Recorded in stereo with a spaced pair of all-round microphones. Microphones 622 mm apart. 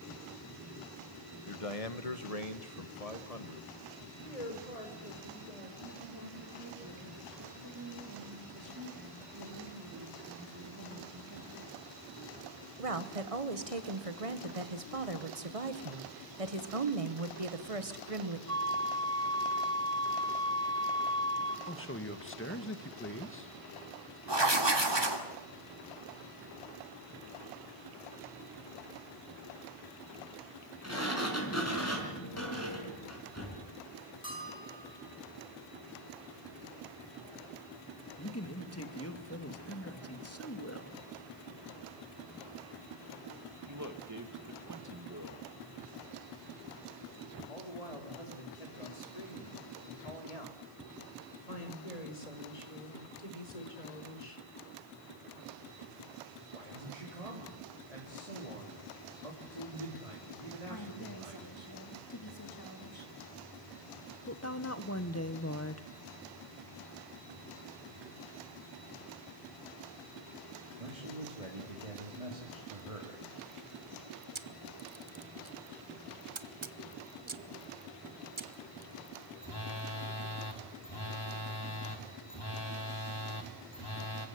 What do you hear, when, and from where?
1.5 s a man speaking: 55° left (ahead or behind), 1.2 m; by 4.1 s 75° left (ahead or behind), 2.5 m
4.2 s a woman speaking: 70° left (ahead or behind), 5 m
5.8 s a woman speaking: 35° right (ahead or behind), 4.5 m
12.8 s a woman speaking: 60° right (ahead or behind), 1.8 m
18.5 s a flute: 25° right (ahead or behind), 2 m
21.7 s a man speaking: 20° left (ahead or behind), 1.9 m
24.3 s writing: 40° right (ahead or behind), 2.5 m
30.8 s a sliding door: 25° left (ahead or behind), 4.5 m
34.2 s a bell: 5° right (ahead or behind), 9.5 m
38.2 s a man speaking: 20° left (ahead or behind), 2 m
43.7 s a man speaking: 30° right (ahead or behind), 1.7 m
47.5 s a man speaking: 75° left (ahead or behind), 4.5 m
51.5 s a woman speaking: 80° left, 4.5 m
56.5 s a man speaking: 85° right, 4.5 m
60.7 s a woman speaking: 35° left (ahead or behind), 3 m
64.3 s a woman speaking: 25° left (ahead or behind), 1.4 m
70.8 s a man speaking: 65° right (ahead or behind), 3 m
74.3 s a camera shutter: 50° right (ahead or behind), 1.0 m
79.4 s a phone buzzing: 40° left (ahead or behind), 2.5 m